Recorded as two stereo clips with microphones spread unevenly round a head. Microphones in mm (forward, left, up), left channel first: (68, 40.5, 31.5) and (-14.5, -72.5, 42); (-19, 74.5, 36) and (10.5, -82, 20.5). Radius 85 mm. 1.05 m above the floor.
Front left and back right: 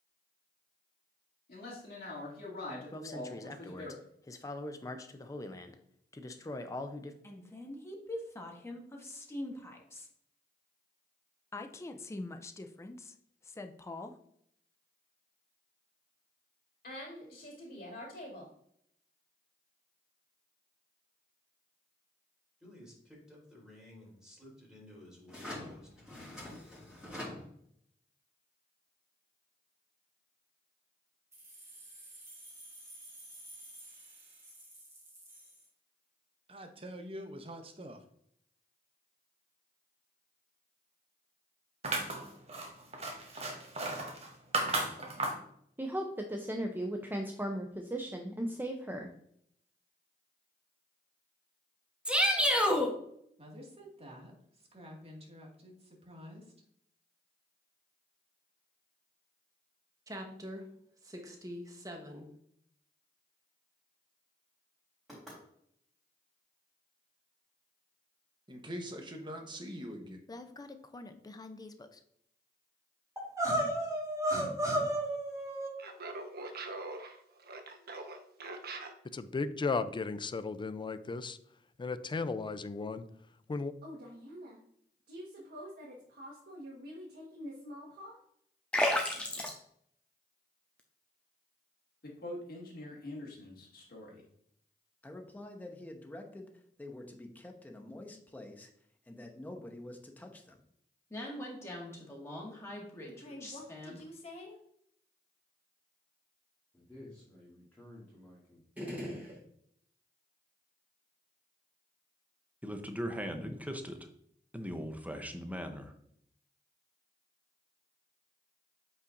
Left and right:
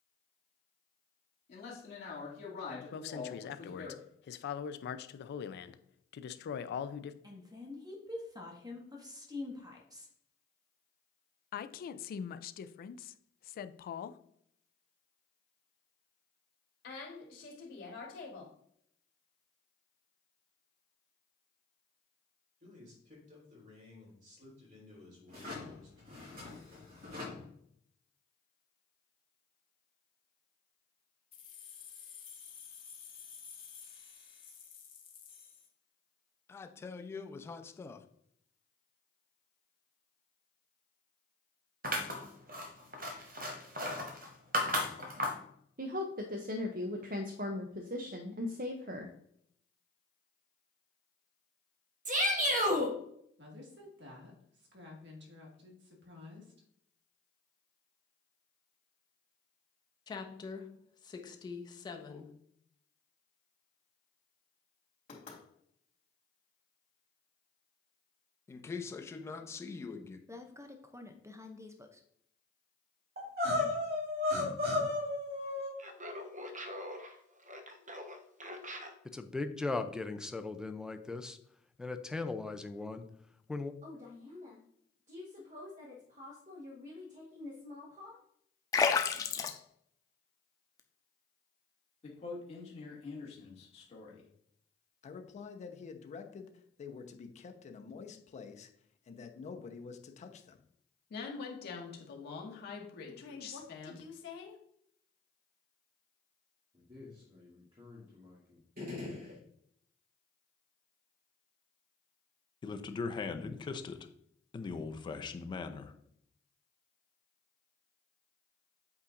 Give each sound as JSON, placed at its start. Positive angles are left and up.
{"t": 1.5, "sound": "a man speaking", "azimuth_deg": 65, "distance_m": 2.5}
{"t": 2.9, "sound": "a man speaking", "azimuth_deg": 120, "distance_m": 0.6}
{"t": 7.2, "sound": "a woman speaking", "azimuth_deg": -15, "distance_m": 1.6}
{"t": 11.5, "sound": "a woman speaking", "azimuth_deg": 120, "distance_m": 0.5}
{"t": 16.8, "sound": "a woman speaking", "azimuth_deg": 85, "distance_m": 3.5}
{"t": 22.6, "sound": "a man speaking", "azimuth_deg": -40, "distance_m": 4.0}
{"t": 25.3, "sound": "a drawer", "azimuth_deg": -40, "distance_m": 4.0}
{"t": 31.3, "sound": "keys jangling", "azimuth_deg": 160, "distance_m": 1.4}
{"t": 36.5, "sound": "a man speaking", "azimuth_deg": 175, "distance_m": 0.7}
{"t": 41.8, "sound": "scissors", "azimuth_deg": -105, "distance_m": 1.1}
{"t": 45.8, "sound": "a woman speaking", "azimuth_deg": -50, "distance_m": 0.7}
{"t": 52.0, "sound": "a shout", "azimuth_deg": -40, "distance_m": 1.7}
{"t": 53.4, "sound": "a woman speaking", "azimuth_deg": -80, "distance_m": 2.0}
{"t": 60.1, "sound": "a woman speaking", "azimuth_deg": 165, "distance_m": 1.1}
{"t": 65.1, "sound": "knocking", "azimuth_deg": 145, "distance_m": 3.5}
{"t": 68.5, "sound": "a man speaking", "azimuth_deg": 175, "distance_m": 1.0}
{"t": 70.3, "sound": "a woman speaking", "azimuth_deg": -10, "distance_m": 0.6}
{"t": 73.2, "sound": "crying", "azimuth_deg": -55, "distance_m": 3.0}
{"t": 75.8, "sound": "laughter", "azimuth_deg": -120, "distance_m": 1.1}
{"t": 79.0, "sound": "a man speaking", "azimuth_deg": 5, "distance_m": 0.5}
{"t": 83.8, "sound": "a woman speaking", "azimuth_deg": -125, "distance_m": 1.4}
{"t": 88.7, "sound": "a splash", "azimuth_deg": 140, "distance_m": 0.5}
{"t": 92.0, "sound": "a man speaking", "azimuth_deg": 45, "distance_m": 2.5}
{"t": 95.0, "sound": "a man speaking", "azimuth_deg": 120, "distance_m": 0.9}
{"t": 101.1, "sound": "a woman speaking", "azimuth_deg": 125, "distance_m": 1.7}
{"t": 103.1, "sound": "a woman speaking", "azimuth_deg": 100, "distance_m": 1.6}
{"t": 106.7, "sound": "a man speaking", "azimuth_deg": -20, "distance_m": 2.0}
{"t": 108.8, "sound": "a gunshot", "azimuth_deg": -45, "distance_m": 4.0}
{"t": 112.6, "sound": "a man speaking", "azimuth_deg": 155, "distance_m": 0.7}